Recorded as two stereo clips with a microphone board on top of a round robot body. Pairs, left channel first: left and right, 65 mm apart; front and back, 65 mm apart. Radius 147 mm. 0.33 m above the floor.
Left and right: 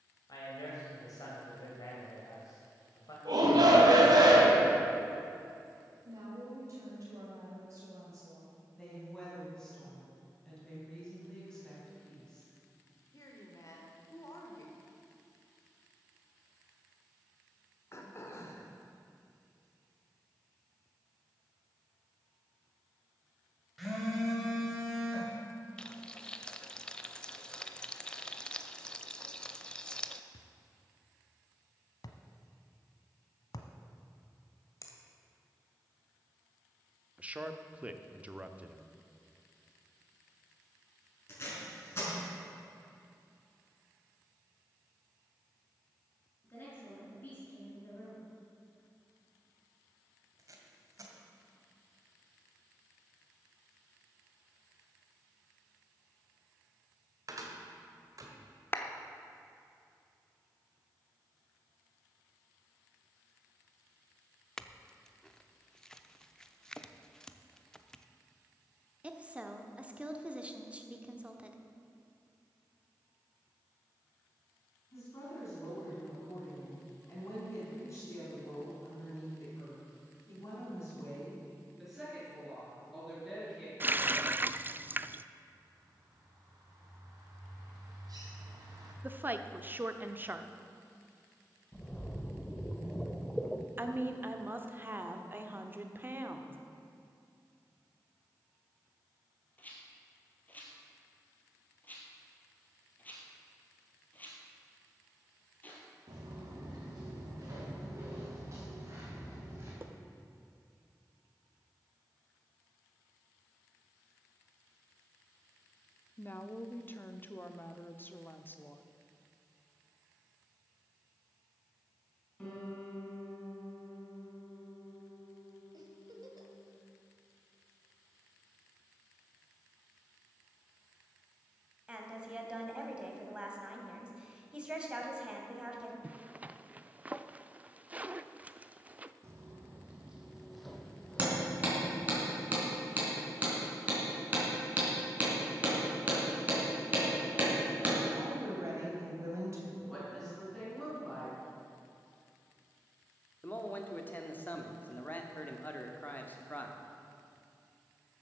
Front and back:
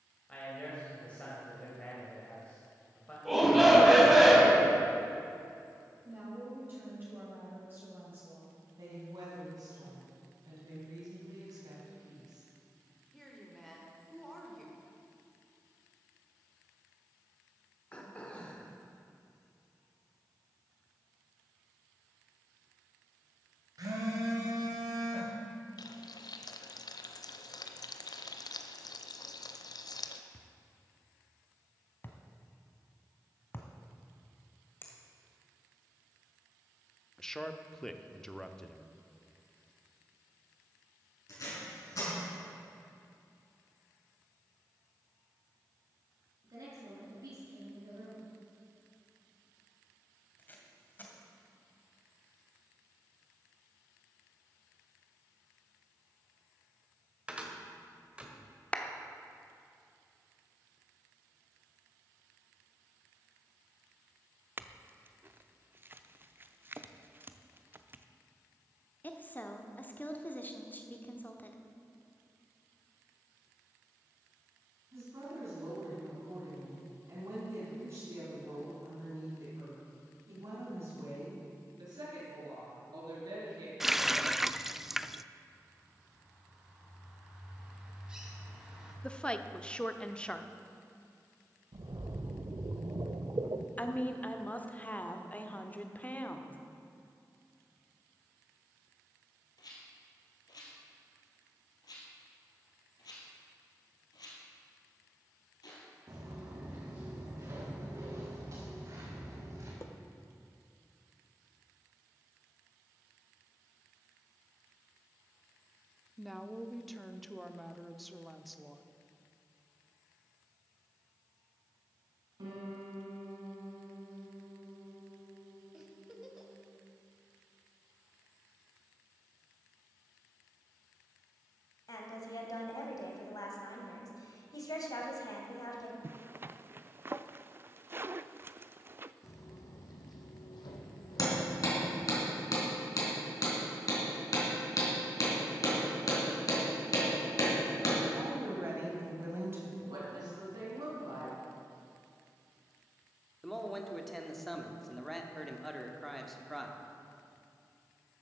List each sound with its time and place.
0.3 s a man speaking: 70° left, 3 m
3.2 s a shout: 90° right, 3 m
6.0 s a woman speaking: 125° right, 3 m
8.8 s a woman speaking: 170° left, 4 m
13.1 s a woman speaking: 85° left, 2 m
17.9 s throat clearing: 65° left, 1.9 m
23.8 s a phone buzzing: straight behind, 3 m
25.8 s frying: 10° left, 0.7 m
30.3 s a thud: 65° left, 1.0 m
34.8 s a finger snap: 60° left, 1.9 m
37.2 s a man speaking: 70° right, 1.0 m
41.3 s tape being pulled: 40° left, 5 m
46.4 s a woman speaking: 150° left, 5.5 m
50.4 s tape being pulled: 60° right, 2 m
57.3 s a cupboard door: 110° right, 2.0 m
58.7 s a clap: 60° left, 1.2 m
64.6 s a clink: 160° left, 0.8 m
69.0 s a woman speaking: 35° right, 1.5 m
74.9 s a woman speaking: 140° left, 5 m
81.8 s a woman speaking: straight behind, 6 m
83.8 s a running tap: 100° right, 0.6 m
85.5 s a bird: 105° right, 4 m
89.0 s a woman speaking: 60° right, 0.9 m
91.7 s a splash: 170° left, 0.7 m
93.8 s a woman speaking: 50° right, 1.3 m
99.6 s a rattle: 25° left, 2.5 m
106.1 s footsteps: 130° right, 2.5 m; by 109.7 s 145° right, 8.5 m
109.8 s dishes clattering: 40° right, 1.1 m
116.2 s a woman speaking: 95° left, 0.9 m
122.4 s a piano: 165° left, 3 m
125.7 s a giggle: 100° right, 1.9 m
131.9 s a woman speaking: 20° right, 2.5 m
136.0 s a zipper: 145° right, 0.5 m
139.2 s footsteps: 40° right, 1.3 m; by 142.2 s 35° left, 1.7 m
141.2 s hammering: 25° right, 4 m
148.2 s a woman speaking: 130° right, 3.5 m
149.8 s a woman speaking: 175° left, 5.5 m
153.4 s a man speaking: 85° left, 1.6 m